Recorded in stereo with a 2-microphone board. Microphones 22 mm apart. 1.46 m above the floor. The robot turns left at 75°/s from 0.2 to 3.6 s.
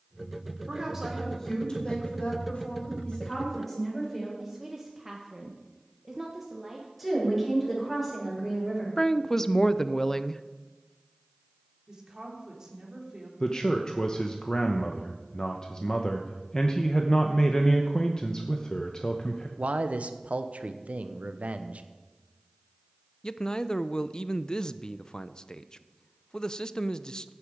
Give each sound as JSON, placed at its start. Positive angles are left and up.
{"t": 0.7, "sound": "a woman speaking", "azimuth_deg": -145, "distance_m": 3.5}
{"t": 3.0, "sound": "a woman speaking", "azimuth_deg": 40, "distance_m": 7.0}
{"t": 4.4, "sound": "a woman speaking", "side_deg": -5, "distance_m": 1.3}
{"t": 7.0, "sound": "a woman speaking", "side_deg": 5, "distance_m": 5.5}
{"t": 9.0, "sound": "a woman speaking", "side_deg": 20, "distance_m": 0.5}
{"t": 11.9, "sound": "a woman speaking", "side_deg": -30, "distance_m": 3.0}
{"t": 13.4, "sound": "a man speaking", "side_deg": 35, "distance_m": 0.9}
{"t": 19.6, "sound": "a man speaking", "side_deg": -80, "distance_m": 0.9}
{"t": 23.2, "sound": "a man speaking", "side_deg": 30, "distance_m": 0.5}